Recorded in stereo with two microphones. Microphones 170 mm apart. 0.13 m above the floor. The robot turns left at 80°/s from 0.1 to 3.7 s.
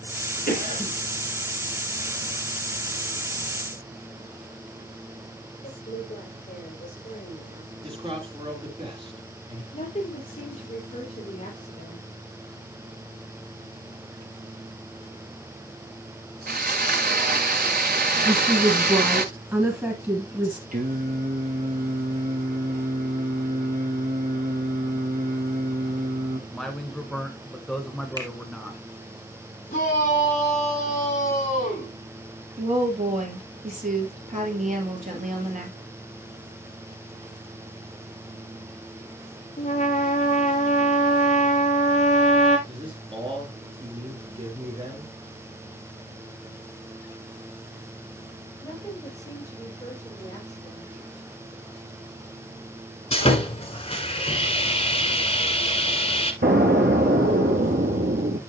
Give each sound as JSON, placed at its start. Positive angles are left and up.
{"t": 0.5, "sound": "a cough", "azimuth_deg": 80, "distance_m": 3.5}
{"t": 5.6, "sound": "a woman speaking", "side_deg": 50, "distance_m": 3.5}
{"t": 7.8, "sound": "a man speaking", "side_deg": -30, "distance_m": 2.0}
{"t": 9.7, "sound": "a woman speaking", "side_deg": 35, "distance_m": 3.5}
{"t": 16.5, "sound": "sawing", "side_deg": -65, "distance_m": 0.7}
{"t": 18.2, "sound": "a woman speaking", "side_deg": -15, "distance_m": 1.4}
{"t": 20.7, "sound": "singing", "side_deg": -55, "distance_m": 1.5}
{"t": 26.5, "sound": "a man speaking", "side_deg": 5, "distance_m": 1.1}
{"t": 28.2, "sound": "a finger snap", "side_deg": -25, "distance_m": 1.6}
{"t": 29.7, "sound": "a shout", "side_deg": 45, "distance_m": 7.0}
{"t": 32.6, "sound": "a woman speaking", "side_deg": -50, "distance_m": 2.5}
{"t": 39.6, "sound": "a trumpet", "side_deg": 45, "distance_m": 1.4}
{"t": 42.7, "sound": "a man speaking", "side_deg": -30, "distance_m": 2.0}
{"t": 48.6, "sound": "a woman speaking", "side_deg": 20, "distance_m": 3.5}
{"t": 53.1, "sound": "sawing", "side_deg": 35, "distance_m": 1.0}
{"t": 56.4, "sound": "an explosion", "side_deg": -75, "distance_m": 1.1}